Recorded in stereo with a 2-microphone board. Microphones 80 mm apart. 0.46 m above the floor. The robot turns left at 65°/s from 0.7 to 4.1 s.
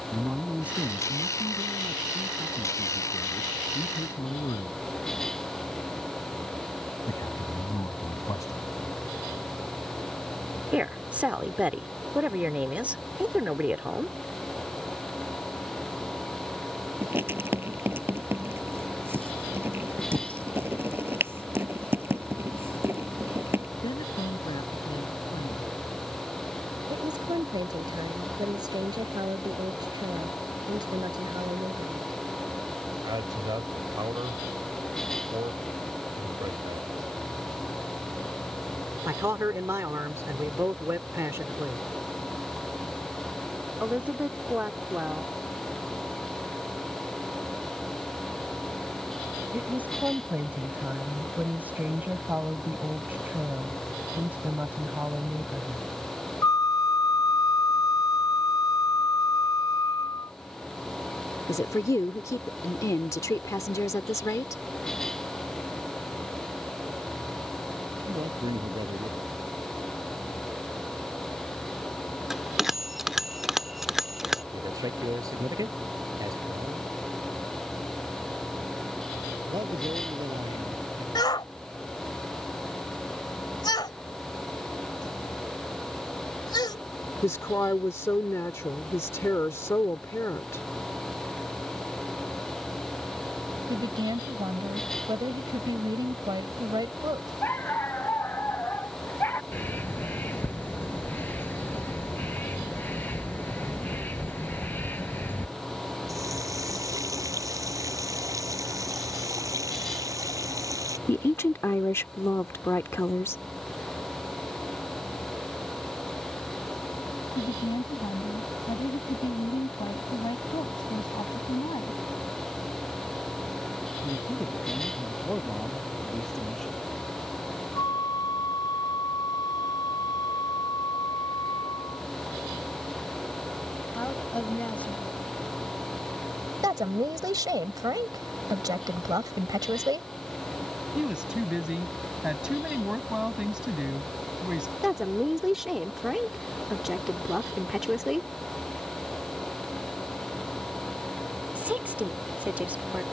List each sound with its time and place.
0.1 s a man speaking: 20° right; by 4.8 s 120° left
7.1 s a man speaking: 45° left (ahead or behind)
10.7 s a woman speaking: 15° right (ahead or behind)
17.0 s writing: 30° right (ahead or behind)
23.8 s a woman speaking: 70° left (ahead or behind)
26.9 s a woman speaking: 60° right (ahead or behind)
33.0 s a man speaking: 60° right (ahead or behind)
39.0 s a man speaking: 35° right (ahead or behind)
43.8 s a woman speaking: 20° right (ahead or behind)
49.5 s a woman speaking: 20° right (ahead or behind)
56.4 s a flute: 45° left (ahead or behind)
61.5 s a woman speaking: 40° left (ahead or behind)
68.0 s a man speaking: 85° right
72.3 s a bell: 5° right (ahead or behind)
74.5 s a man speaking: 50° right (ahead or behind)
79.5 s a man speaking: 65° right (ahead or behind)
81.2 s a shout: 60° left (ahead or behind)
87.2 s a woman speaking: 35° left (ahead or behind)
93.7 s a woman speaking: 65° right (ahead or behind)
97.4 s a dog barking: 25° left (ahead or behind)
99.5 s a bird: 25° left (ahead or behind)
106.1 s a running tap: 45° right (ahead or behind)
111.1 s a woman speaking: 30° left (ahead or behind)
117.3 s a woman speaking: 70° left (ahead or behind)
124.0 s a man speaking: 5° left (ahead or behind)
127.8 s a flute: 60° left (ahead or behind)
133.9 s a woman speaking: 20° left (ahead or behind)
136.6 s a woman speaking: 55° right (ahead or behind)
140.9 s a woman speaking: 10° right (ahead or behind)
144.8 s a woman speaking: 5° right (ahead or behind)
151.6 s a woman speaking: 20° right (ahead or behind)